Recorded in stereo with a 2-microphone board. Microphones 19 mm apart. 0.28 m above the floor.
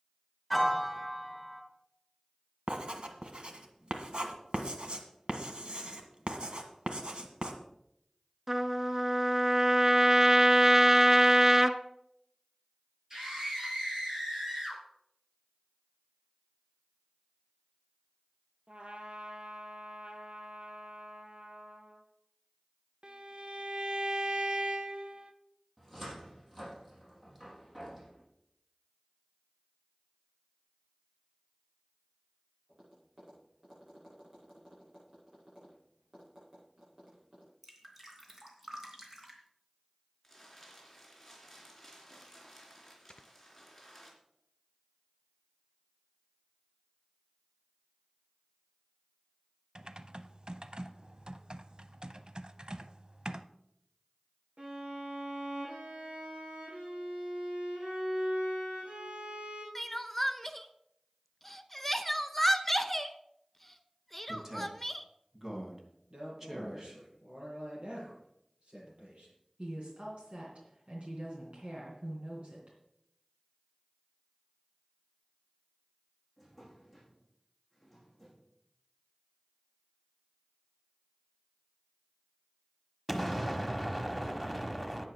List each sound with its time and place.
0.5 s a piano: 5° right (ahead or behind), 2.5 m
2.7 s writing: 60° right (ahead or behind), 1.6 m
8.5 s a trumpet: 25° right (ahead or behind), 0.6 m
13.1 s a scream: 20° right (ahead or behind), 6.5 m
18.7 s a trumpet: 85° right, 1.6 m
23.0 s a violin: 55° right (ahead or behind), 0.8 m
25.8 s a cupboard door: 5° right (ahead or behind), 4.5 m
32.7 s tapping: 25° right (ahead or behind), 8 m
37.6 s dripping: 10° right (ahead or behind), 2.5 m
40.2 s crumpling: 5° left (ahead or behind), 3.5 m
43.1 s snoring: 60° left (ahead or behind), 1.1 m
49.8 s typing on a keyboard: 50° right (ahead or behind), 0.6 m
54.6 s a violin: 80° right, 3.5 m
59.8 s crying: 10° left (ahead or behind), 0.6 m
64.3 s a man speaking: 15° right (ahead or behind), 3 m
66.1 s a man speaking: 65° right (ahead or behind), 7 m
69.6 s a woman speaking: 65° right (ahead or behind), 3 m
76.4 s a drawer: centre (ahead or behind), 4.5 m
83.1 s an explosion: 10° right (ahead or behind), 1.3 m